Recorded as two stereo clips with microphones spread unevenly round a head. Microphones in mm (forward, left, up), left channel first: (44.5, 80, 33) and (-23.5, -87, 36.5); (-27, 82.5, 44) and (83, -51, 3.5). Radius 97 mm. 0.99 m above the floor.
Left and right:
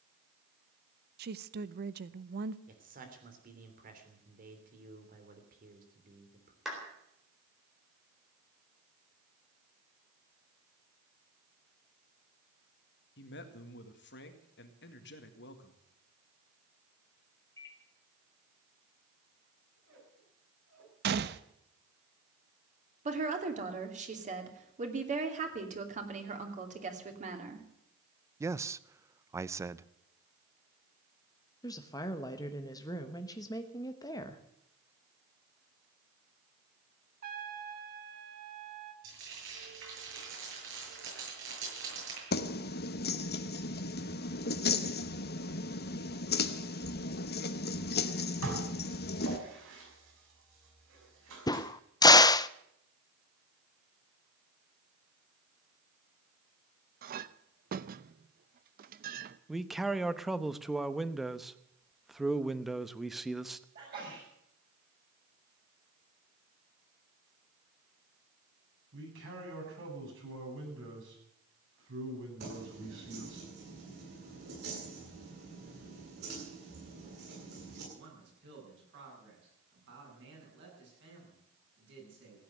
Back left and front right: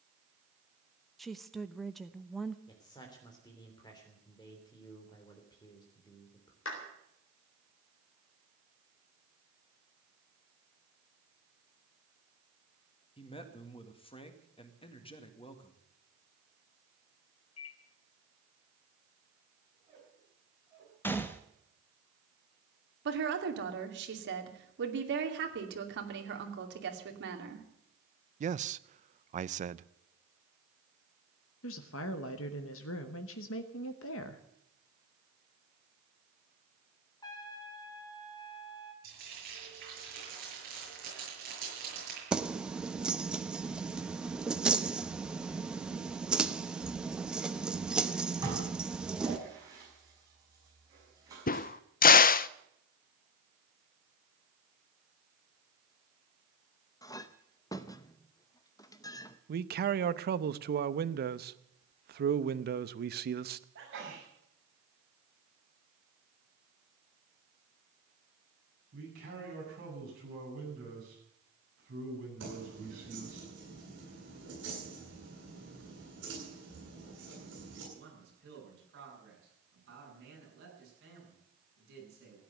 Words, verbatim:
She stood rigid, one Yet such must be the impression conveyed to you by what appears to be the He met them with a frank and energetic welcome. But her other daughter, she said, would be very happy to accompany her uncle to Guestwick Manor. Yes, I said. There's a fire lighted in his room, and she's making it there. We carry our troubles to our windows. Through windows we see this. We carry our troubles to our windows. Through windows we see this. One was Pilgrim's Progress, about a man that left his family. It didn't say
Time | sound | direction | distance
1.2 | a woman speaking | 135° right | 0.7 m
2.7 | a man speaking | 160° right | 3 m
6.7 | a clap | 160° left | 4 m
13.2 | a man speaking | 65° left | 2.0 m
17.6 | a microwave | 145° left | 1.8 m
19.7 | a squeak | 115° right | 7.5 m
21.0 | a gunshot | 150° right | 0.8 m
23.1 | a woman speaking | 60° right | 2.5 m
28.4 | a man speaking | 40° right | 0.6 m
31.6 | a woman speaking | 140° left | 1.1 m
37.2 | a trumpet | 160° right | 1.8 m
39.0 | frying | 95° right | 8 m
42.3 | keys jangling | 35° left | 0.9 m
48.4 | dishes clattering | 125° right | 5.5 m
51.5 | a crack | 120° left | 0.6 m
57.0 | a clink | 155° right | 0.6 m
59.5 | a man speaking | 25° right | 0.8 m
63.8 | a sneeze | 80° right | 6.5 m
68.9 | a man speaking | 95° right | 9.5 m
72.4 | keys jangling | 75° right | 9.5 m
77.9 | a man speaking | 85° right | 9 m